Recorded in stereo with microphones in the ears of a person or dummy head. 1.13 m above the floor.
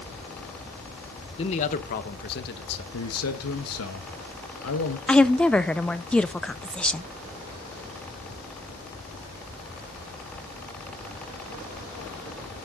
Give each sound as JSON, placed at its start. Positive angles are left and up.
{"t": 1.4, "sound": "a man speaking", "side_deg": 30, "distance_m": 1.2}
{"t": 2.9, "sound": "a man speaking", "side_deg": 80, "distance_m": 1.4}
{"t": 5.1, "sound": "a woman speaking", "side_deg": 5, "distance_m": 0.5}